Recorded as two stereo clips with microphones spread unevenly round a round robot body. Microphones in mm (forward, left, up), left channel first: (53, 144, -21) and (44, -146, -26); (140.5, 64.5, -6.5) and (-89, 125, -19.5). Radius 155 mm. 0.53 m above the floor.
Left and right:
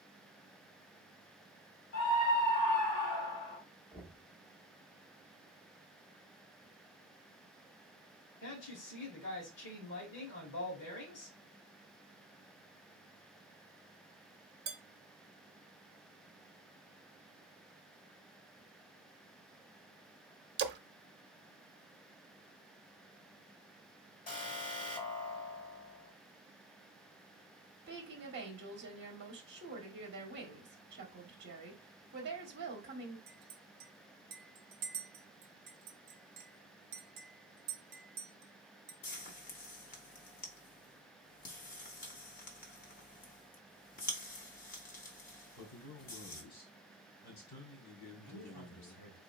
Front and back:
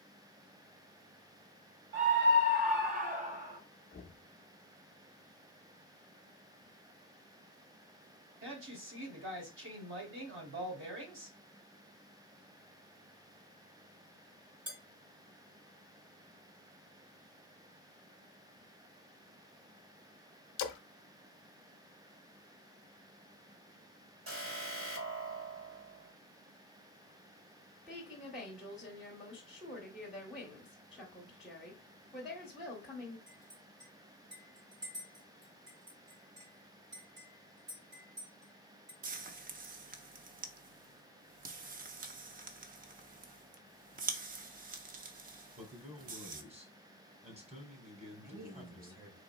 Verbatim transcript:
Can't you see the guy's chain lightning on ball bearings? Speaking of angels, and you're most sure to hear their wings, chuckled Jerry, for there's Will coming. But the little rose, and turning again to the window,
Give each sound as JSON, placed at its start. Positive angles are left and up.
{"t": 1.9, "sound": "a scream", "azimuth_deg": 140, "distance_m": 1.4}
{"t": 3.9, "sound": "knocking", "azimuth_deg": 0, "distance_m": 0.6}
{"t": 8.4, "sound": "a woman speaking", "azimuth_deg": 140, "distance_m": 1.9}
{"t": 14.7, "sound": "dishes clattering", "azimuth_deg": -140, "distance_m": 1.7}
{"t": 20.6, "sound": "a splash", "azimuth_deg": -35, "distance_m": 0.6}
{"t": 24.3, "sound": "an alarm", "azimuth_deg": 155, "distance_m": 3.0}
{"t": 27.9, "sound": "a woman speaking", "azimuth_deg": -110, "distance_m": 1.4}
{"t": 33.3, "sound": "a clink", "azimuth_deg": -130, "distance_m": 0.8}
{"t": 39.0, "sound": "frying", "azimuth_deg": 140, "distance_m": 0.6}
{"t": 45.5, "sound": "a man speaking", "azimuth_deg": 110, "distance_m": 2.0}
{"t": 48.1, "sound": "a man speaking", "azimuth_deg": 120, "distance_m": 2.5}